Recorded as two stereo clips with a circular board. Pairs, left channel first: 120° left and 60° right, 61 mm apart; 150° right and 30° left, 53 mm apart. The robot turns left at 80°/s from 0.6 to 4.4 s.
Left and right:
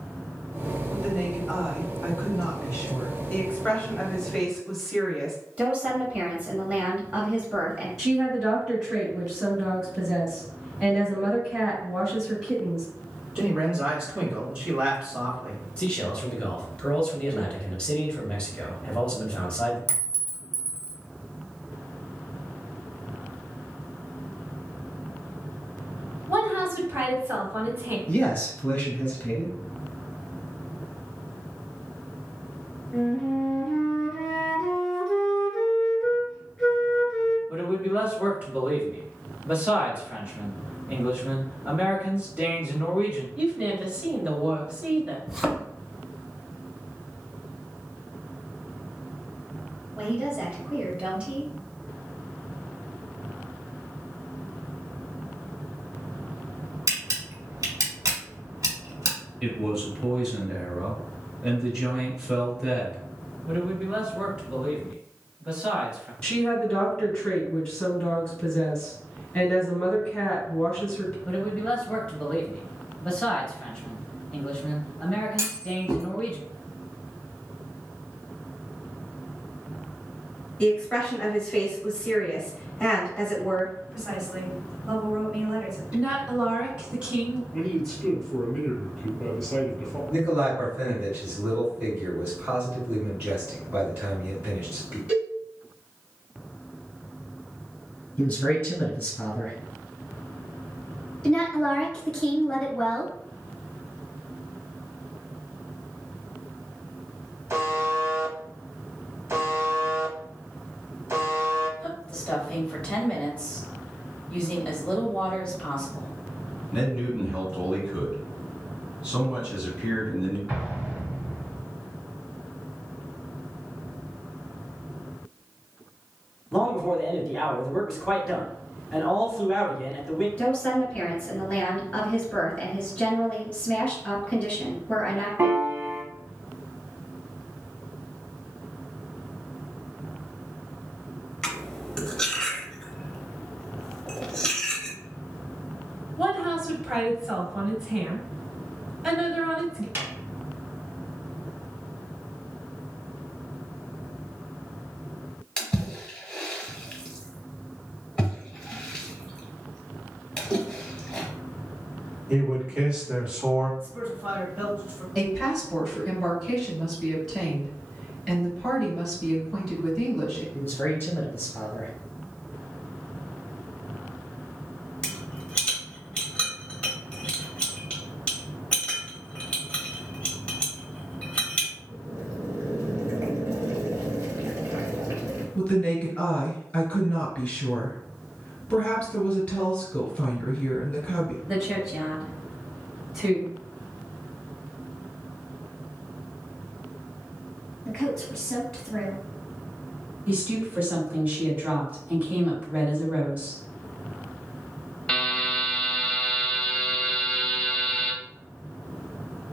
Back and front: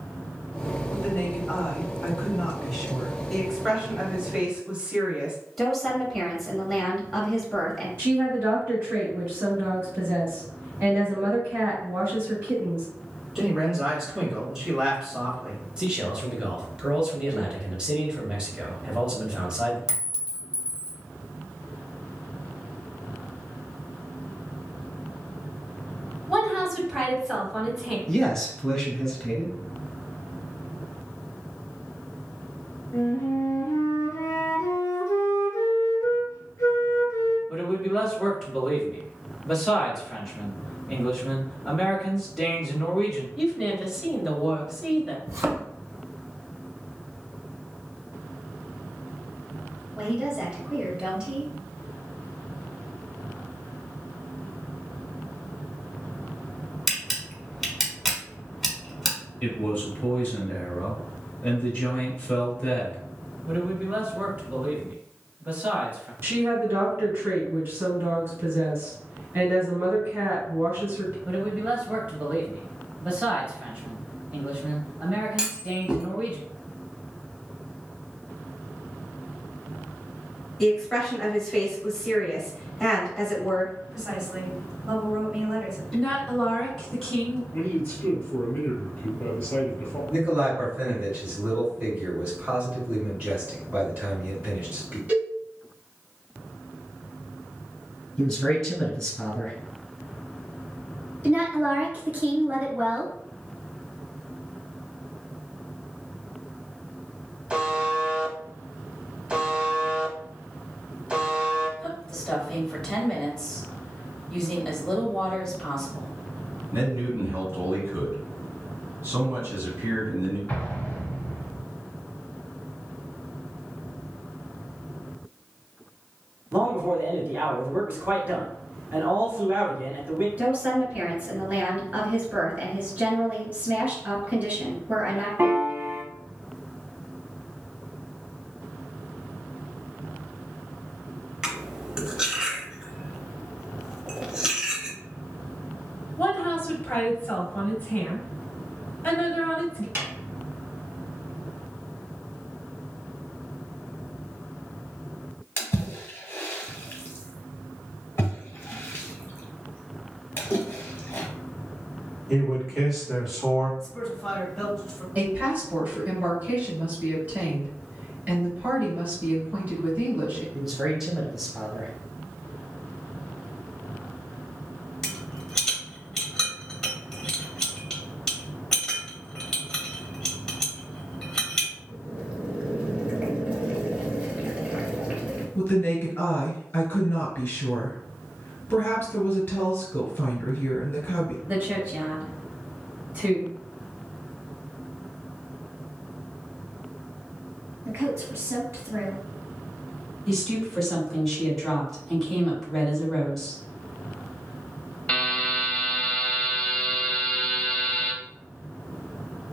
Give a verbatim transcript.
With the naked eye, I could not be sure. The expression of his face was serious. Doe sudden appearance in the land of his birth, and she had the doctor trait which some dogs possess, and as a mother cat washes her kittens. Jenny Wren's eyes twinkled, and she laughed softly. Seashells from the Gulf, pearls from the Atlantic, and obsidian from Mexico have also been found side. What house would pride itself on its hang? Yes, Felicia hesitated. But it would be less work to believe me. Besides Frenchmen, Englishmen, Americans, Danes, and Norwegians. You've never seen the works either. Well, he does act queer, don't he? It was a poisoned arrow, and the giant fell dead. But it would be less work to believe me. Besides, she had the doctor trait which some dogs possess, and as a mother cat washes her... But it would be less work to believe me. Besides Frenchmen, Englishmen, Americans, Danes, and Norwegians. The expression of his face was serious, and, as it were... Precisely. Lovell wrote me letters of... Not Alaric, the king? When he had stood for a minute or two by the side of the fall. Nikolai Parfenovich's little figure was positively majestic by the time he had finished speaking. He was very timid of his father. Did not Alaric, the king, love it well? Cook the stuffing for ten minutes, using as little water as possible. Ned Newton helped all he could. So much has appeared in the new... Long before the end of the hour, the work was quite done, and all flew out again at the wind. Doe's sudden appearance in the land of his birth and his generally smashed-up condition were a not... One house would pride itself on its ham, another on its... He would kiss their swords. A passport for embarkation must be obtained, and the party must be acquainted with English. He was very timid of his father. With the naked eye, I could not be sure. Perhaps there was a telescope finder here in the cubby. The churchyard. Two. Her coats were soaked through. He stooped for something she had dropped and came up red as a rose.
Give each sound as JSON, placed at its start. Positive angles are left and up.
{"t": 0.9, "sound": "a woman speaking", "azimuth_deg": -90, "distance_m": 2.0}
{"t": 3.3, "sound": "a woman speaking", "azimuth_deg": 125, "distance_m": 0.9}
{"t": 5.6, "sound": "a woman speaking", "azimuth_deg": -70, "distance_m": 1.1}
{"t": 8.0, "sound": "a woman speaking", "azimuth_deg": 10, "distance_m": 1.4}
{"t": 13.3, "sound": "a man speaking", "azimuth_deg": -35, "distance_m": 1.3}
{"t": 15.8, "sound": "a man speaking", "azimuth_deg": 75, "distance_m": 0.9}
{"t": 19.9, "sound": "a clink", "azimuth_deg": 95, "distance_m": 0.6}
{"t": 26.3, "sound": "a woman speaking", "azimuth_deg": -50, "distance_m": 1.3}
{"t": 28.1, "sound": "a man speaking", "azimuth_deg": 140, "distance_m": 1.1}
{"t": 32.9, "sound": "a flute", "azimuth_deg": -160, "distance_m": 0.7}
{"t": 37.5, "sound": "a man speaking", "azimuth_deg": -50, "distance_m": 1.4}
{"t": 43.4, "sound": "a woman speaking", "azimuth_deg": -40, "distance_m": 0.9}
{"t": 45.3, "sound": "a thud", "azimuth_deg": 20, "distance_m": 0.7}
{"t": 50.0, "sound": "a woman speaking", "azimuth_deg": -20, "distance_m": 1.4}
{"t": 56.9, "sound": "a camera shutter", "azimuth_deg": -60, "distance_m": 1.1}
{"t": 59.4, "sound": "a man speaking", "azimuth_deg": -135, "distance_m": 1.5}
{"t": 63.5, "sound": "a man speaking", "azimuth_deg": 0, "distance_m": 1.1}
{"t": 66.2, "sound": "a woman speaking", "azimuth_deg": 50, "distance_m": 1.8}
{"t": 71.2, "sound": "a man speaking", "azimuth_deg": 70, "distance_m": 1.2}
{"t": 75.4, "sound": "a clunk", "azimuth_deg": -40, "distance_m": 0.5}
{"t": 80.6, "sound": "a woman speaking", "azimuth_deg": 140, "distance_m": 1.4}
{"t": 83.9, "sound": "a woman speaking", "azimuth_deg": 0, "distance_m": 1.6}
{"t": 85.9, "sound": "a woman speaking", "azimuth_deg": -85, "distance_m": 1.2}
{"t": 87.5, "sound": "a man speaking", "azimuth_deg": -170, "distance_m": 1.1}
{"t": 90.1, "sound": "a man speaking", "azimuth_deg": -5, "distance_m": 2.0}
{"t": 95.1, "sound": "a cowbell", "azimuth_deg": -5, "distance_m": 1.5}
{"t": 98.2, "sound": "a man speaking", "azimuth_deg": 150, "distance_m": 1.4}
{"t": 101.2, "sound": "a woman speaking", "azimuth_deg": 50, "distance_m": 1.2}
{"t": 107.5, "sound": "a buzzer", "azimuth_deg": -35, "distance_m": 0.6}
{"t": 111.8, "sound": "a woman speaking", "azimuth_deg": 150, "distance_m": 1.0}
{"t": 116.7, "sound": "a man speaking", "azimuth_deg": 5, "distance_m": 2.0}
{"t": 120.5, "sound": "an explosion", "azimuth_deg": -125, "distance_m": 1.6}
{"t": 126.5, "sound": "a man speaking", "azimuth_deg": 35, "distance_m": 1.6}
{"t": 130.4, "sound": "a woman speaking", "azimuth_deg": 65, "distance_m": 1.8}
{"t": 135.4, "sound": "a piano", "azimuth_deg": -15, "distance_m": 0.5}
{"t": 141.4, "sound": "cutlery clinking", "azimuth_deg": 70, "distance_m": 0.5}
{"t": 146.2, "sound": "a woman speaking", "azimuth_deg": -135, "distance_m": 1.1}
{"t": 149.9, "sound": "a snare drum", "azimuth_deg": -10, "distance_m": 1.1}
{"t": 155.6, "sound": "a splash", "azimuth_deg": -170, "distance_m": 1.0}
{"t": 162.3, "sound": "a man speaking", "azimuth_deg": -50, "distance_m": 1.3}
{"t": 163.8, "sound": "a man speaking", "azimuth_deg": -75, "distance_m": 1.4}
{"t": 165.2, "sound": "a woman speaking", "azimuth_deg": 35, "distance_m": 1.7}
{"t": 170.5, "sound": "a man speaking", "azimuth_deg": 100, "distance_m": 1.0}
{"t": 175.0, "sound": "a rattle", "azimuth_deg": 150, "distance_m": 1.2}
{"t": 181.9, "sound": "boiling", "azimuth_deg": -30, "distance_m": 1.3}
{"t": 185.6, "sound": "a woman speaking", "azimuth_deg": 175, "distance_m": 1.3}
{"t": 191.5, "sound": "a woman speaking", "azimuth_deg": 20, "distance_m": 1.4}
{"t": 197.8, "sound": "a woman speaking", "azimuth_deg": 40, "distance_m": 1.8}
{"t": 200.3, "sound": "a woman speaking", "azimuth_deg": -70, "distance_m": 1.6}
{"t": 205.1, "sound": "a buzzer", "azimuth_deg": 180, "distance_m": 0.6}